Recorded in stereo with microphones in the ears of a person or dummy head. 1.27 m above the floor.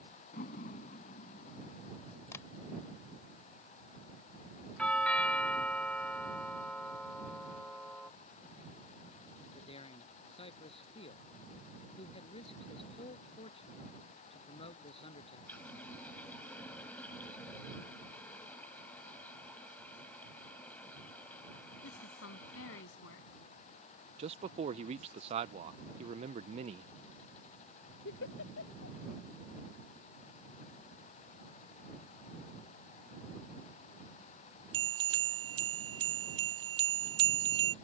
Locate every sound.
0.3 s a door slam: 45° left (ahead or behind)
2.3 s tapping: 15° left (ahead or behind)
4.8 s a doorbell: 5° left (ahead or behind)
9.5 s a man speaking: 35° left (ahead or behind)
15.5 s a running tap: 10° left (ahead or behind)
21.8 s a woman speaking: 85° left
24.2 s a man speaking: 30° right (ahead or behind)
28.1 s a giggle: 75° left (ahead or behind)
34.7 s a bell: 70° right (ahead or behind)